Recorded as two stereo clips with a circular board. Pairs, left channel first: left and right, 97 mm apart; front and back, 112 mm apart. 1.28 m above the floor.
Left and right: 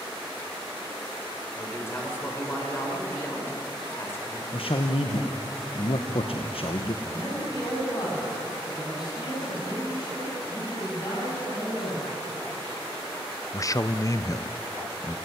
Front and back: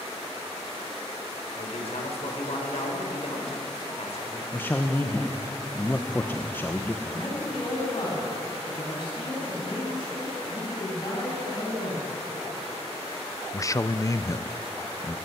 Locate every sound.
1.6 s a man speaking: 25° left, 4.5 m
4.5 s a man speaking: 70° left, 1.0 m
7.0 s a man speaking: 45° left, 8.5 m
13.5 s a man speaking: 50° left, 0.5 m